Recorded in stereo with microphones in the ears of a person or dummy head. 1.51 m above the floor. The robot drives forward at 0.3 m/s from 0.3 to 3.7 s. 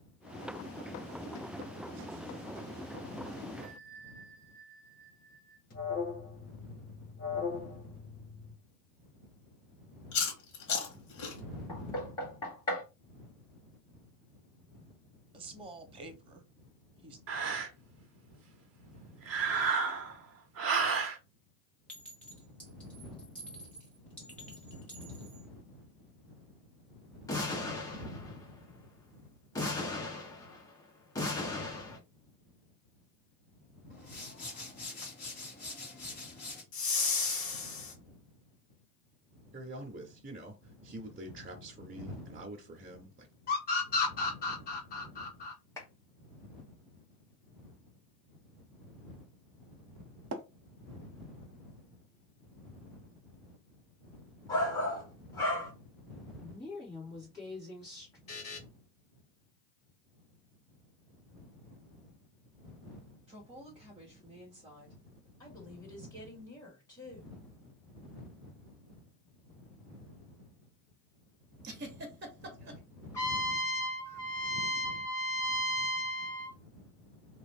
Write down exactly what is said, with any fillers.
A small paper. He's... Carry on with, you know, he would lay traps for me and I would for him, like. Miriam was gazing straight. Drop all the cabbage from the inside. I believe it is getting nearer, too.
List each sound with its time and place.
3.6 s a bell: 45° right (ahead or behind), 1.1 m; by 5.6 s 40° right (ahead or behind), 1.1 m
5.7 s an alarm: 50° left (ahead or behind), 1.3 m
10.1 s chewing: 70° left (ahead or behind), 1.4 m
11.7 s knocking: 20° left (ahead or behind), 1.9 m
15.3 s a woman speaking: 30° right (ahead or behind), 0.6 m
17.3 s breathing: 65° right (ahead or behind), 0.6 m
21.9 s a clink: 5° left (ahead or behind), 1.4 m
27.3 s an explosion: 20° left (ahead or behind), 0.8 m
33.9 s a whoosh: 40° left (ahead or behind), 2 m
36.7 s a whoosh: 40° left (ahead or behind), 1.0 m
39.5 s a man speaking: 40° right (ahead or behind), 0.5 m
43.5 s a scream: 45° left (ahead or behind), 1.1 m
45.8 s a clap: 15° left (ahead or behind), 1.2 m
50.3 s tapping: 80° right, 0.7 m
54.5 s a shout: 20° left (ahead or behind), 1.9 m
56.4 s a woman speaking: 20° left (ahead or behind), 1.5 m
58.3 s a buzzer: 35° left (ahead or behind), 2.5 m
63.3 s a woman speaking: 30° right (ahead or behind), 1.2 m
65.4 s a woman speaking: 20° left (ahead or behind), 1.9 m
71.6 s a giggle: 55° right (ahead or behind), 0.9 m
73.1 s a trumpet: 15° left (ahead or behind), 1.2 m